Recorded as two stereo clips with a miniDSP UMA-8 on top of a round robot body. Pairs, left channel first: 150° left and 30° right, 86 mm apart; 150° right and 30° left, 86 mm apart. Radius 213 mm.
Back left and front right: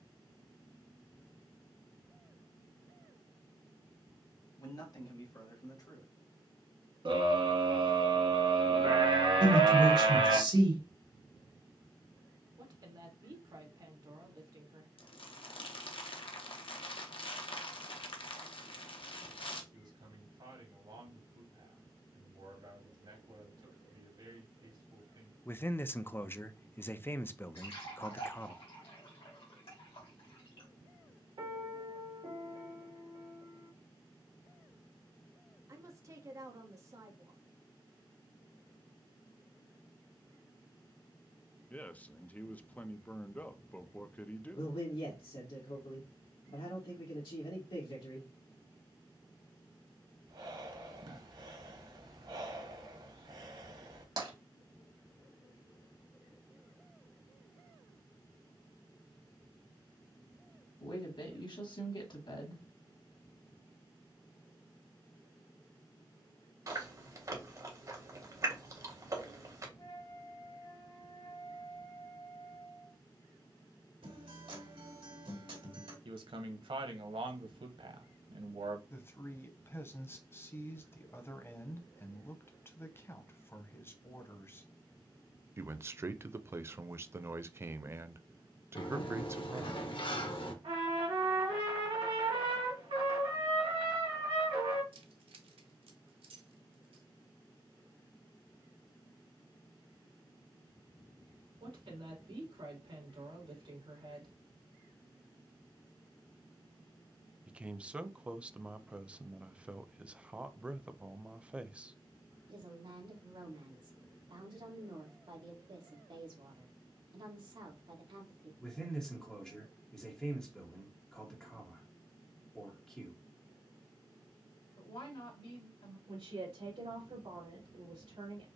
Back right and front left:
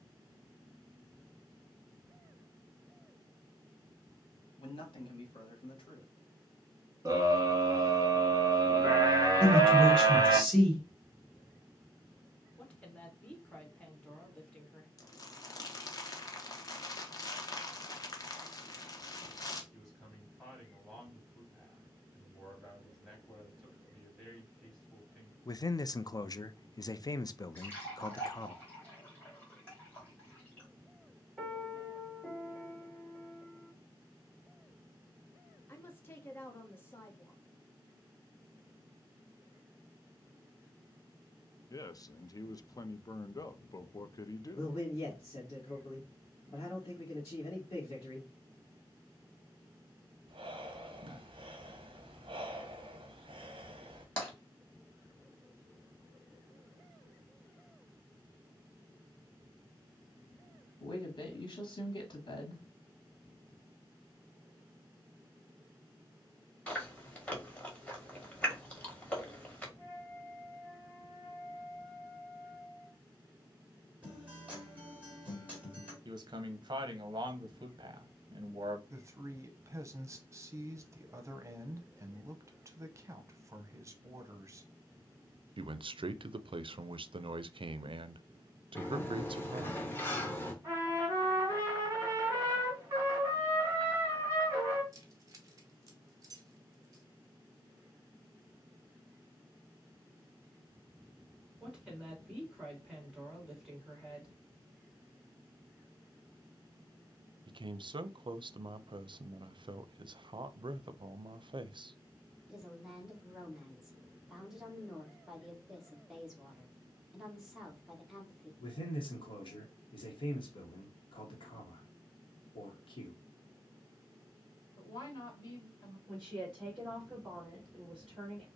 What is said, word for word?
When nothing can be further from the truth. Uh. The connection with the sea. What can that be? Cried Pandora, lifting her. He was coming trotting along the footpath, and wore around his neck what I took to be a very tasteful pink. Within this enclosure is a famous building called the Cobb. I must take it out on the sidewalk. Yes, and he was plenty burned up, but what could he do? We'll win yet, said Dick hopefully, but I don't think we can achieve any big victory. Wait a bit, you shall soon get to bed. He was coming trotting along the footpath, and wore... The three peasants seized the other end and looked to the Count for his orders. He went straight to the place from which the noise came, and, to her great surprise... What can that be? Cried Pandora, lifting her head. He came so close to my person that I felt his hot breath upon my face. It is a land of romance, bounded on the north by the abyss of Bayswater, and on the south by the amphitheatre. Within this enclosure is a famous building called the Kama, or Q. But why not be... Um, when she had taken off her bonnet and was turning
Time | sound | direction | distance
4.6 | a man speaking | 165° right | 1.4 m
7.0 | a scream | 20° right | 1.6 m
9.4 | a man speaking | 55° right | 2.5 m
12.6 | a woman speaking | 75° right | 1.3 m
15.0 | crumpling | 165° left | 0.8 m
19.7 | a man speaking | 60° right | 2.5 m
25.4 | a man speaking | 155° right | 0.6 m
27.6 | a splash | 140° left | 1.1 m
31.4 | a piano | 50° right | 2 m
35.7 | a woman speaking | 85° right | 0.8 m
41.7 | a man speaking | 145° right | 0.7 m
44.5 | a man speaking | 165° left | 1.4 m
50.3 | breathing | 10° left | 0.7 m
54.2 | tapping | 70° right | 1.8 m
60.8 | a woman speaking | straight behind | 1.7 m
66.7 | chewing | 75° right | 1.6 m
69.8 | a flute | 165° left | 2 m
74.0 | a guitar | 45° right | 2.5 m
76.0 | a man speaking | 10° right | 0.9 m
78.9 | a man speaking | 85° left | 0.6 m
85.6 | a man speaking | 30° left | 0.5 m
88.8 | a sliding door | 145° left | 1.1 m
90.6 | a trumpet | 30° right | 2 m
94.9 | keys jangling | 20° right | 0.6 m
101.6 | a woman speaking | 50° right | 2.5 m
107.5 | a man speaking | 45° left | 0.5 m
112.5 | a woman speaking | 55° right | 1.3 m
118.6 | a man speaking | 130° right | 0.8 m
124.8 | a woman speaking | 175° left | 1.7 m
126.1 | a woman speaking | 55° right | 2 m